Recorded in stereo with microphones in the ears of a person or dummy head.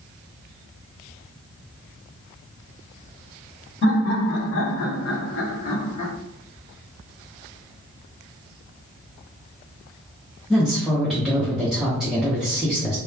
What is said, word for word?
Thenceforward to Dover they talked together with ceaseless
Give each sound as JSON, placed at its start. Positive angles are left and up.
{"t": 3.8, "sound": "laughter", "side_deg": 55, "distance_m": 1.1}
{"t": 10.5, "sound": "a woman speaking", "side_deg": -5, "distance_m": 0.5}